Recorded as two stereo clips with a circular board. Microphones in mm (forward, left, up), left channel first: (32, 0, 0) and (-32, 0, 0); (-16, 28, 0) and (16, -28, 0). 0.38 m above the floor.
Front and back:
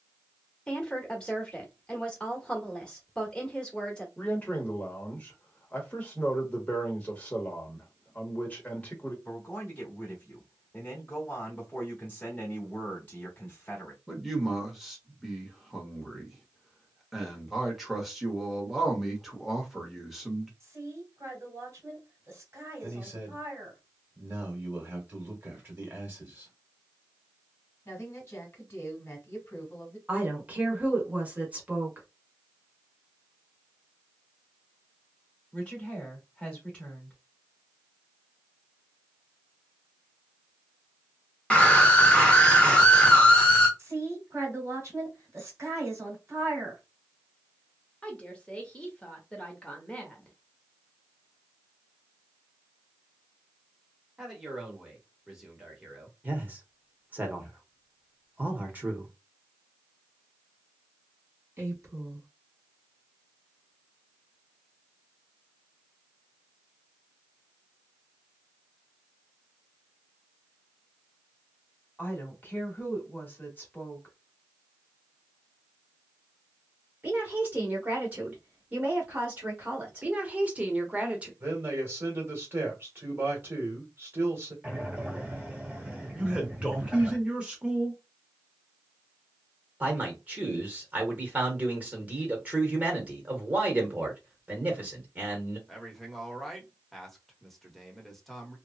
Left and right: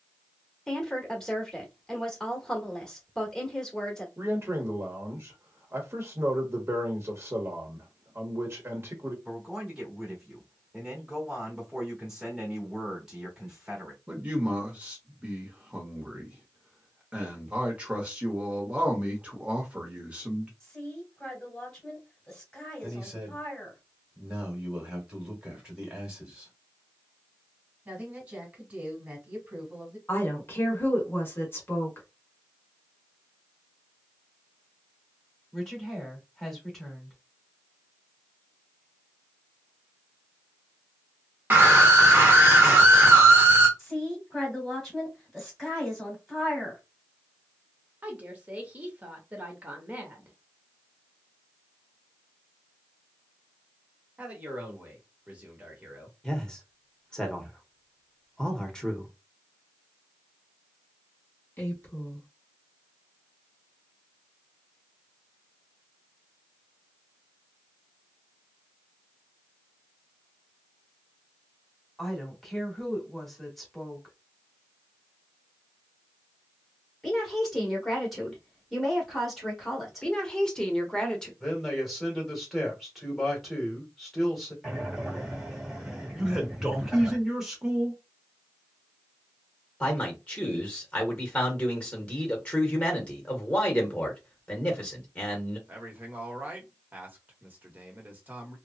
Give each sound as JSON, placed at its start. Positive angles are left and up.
{"t": 0.7, "sound": "a woman speaking", "azimuth_deg": 55, "distance_m": 1.1}
{"t": 4.2, "sound": "a man speaking", "azimuth_deg": -50, "distance_m": 1.0}
{"t": 9.2, "sound": "a man speaking", "azimuth_deg": 10, "distance_m": 1.2}
{"t": 14.1, "sound": "a man speaking", "azimuth_deg": -95, "distance_m": 0.8}
{"t": 20.6, "sound": "a woman speaking", "azimuth_deg": -165, "distance_m": 1.8}
{"t": 22.8, "sound": "a man speaking", "azimuth_deg": -125, "distance_m": 1.6}
{"t": 27.9, "sound": "a woman speaking", "azimuth_deg": -10, "distance_m": 1.7}
{"t": 30.1, "sound": "a woman speaking", "azimuth_deg": 125, "distance_m": 1.1}
{"t": 35.5, "sound": "a woman speaking", "azimuth_deg": 45, "distance_m": 1.5}
{"t": 41.5, "sound": "a scream", "azimuth_deg": -55, "distance_m": 1.1}
{"t": 43.8, "sound": "a woman speaking", "azimuth_deg": -150, "distance_m": 1.8}
{"t": 48.0, "sound": "a woman speaking", "azimuth_deg": -45, "distance_m": 0.9}
{"t": 54.2, "sound": "a man speaking", "azimuth_deg": -100, "distance_m": 1.1}
{"t": 56.2, "sound": "a man speaking", "azimuth_deg": 180, "distance_m": 0.8}
{"t": 61.6, "sound": "a woman speaking", "azimuth_deg": 165, "distance_m": 1.3}
{"t": 72.0, "sound": "a woman speaking", "azimuth_deg": 40, "distance_m": 1.2}
{"t": 77.0, "sound": "a woman speaking", "azimuth_deg": -155, "distance_m": 1.2}
{"t": 80.0, "sound": "a woman speaking", "azimuth_deg": 170, "distance_m": 0.8}
{"t": 81.4, "sound": "a man speaking", "azimuth_deg": -150, "distance_m": 1.6}
{"t": 84.6, "sound": "breathing", "azimuth_deg": -130, "distance_m": 1.0}
{"t": 86.2, "sound": "a man speaking", "azimuth_deg": -130, "distance_m": 0.9}
{"t": 89.8, "sound": "a man speaking", "azimuth_deg": 155, "distance_m": 0.9}
{"t": 95.7, "sound": "a man speaking", "azimuth_deg": -85, "distance_m": 0.9}